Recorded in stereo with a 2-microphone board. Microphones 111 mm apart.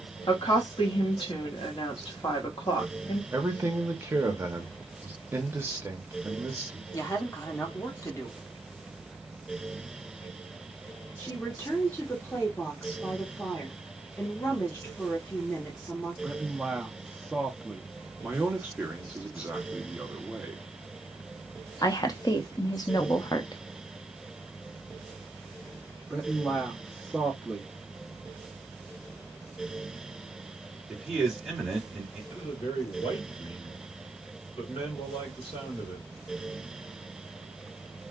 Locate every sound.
0.3 s a woman speaking: 50° left (ahead or behind), 1.1 m
3.3 s a man speaking: 25° right (ahead or behind), 0.9 m
6.9 s a man speaking: 25° left (ahead or behind), 0.8 m
11.2 s a woman speaking: 20° left (ahead or behind), 1.0 m
16.2 s a man speaking: centre (ahead or behind), 0.7 m
18.2 s a man speaking: 15° right (ahead or behind), 0.9 m
21.8 s a woman speaking: 35° left (ahead or behind), 0.6 m
26.1 s a man speaking: 5° left (ahead or behind), 1.3 m
30.9 s a man speaking: 10° right (ahead or behind), 1.7 m
32.3 s a man speaking: 60° left (ahead or behind), 2.5 m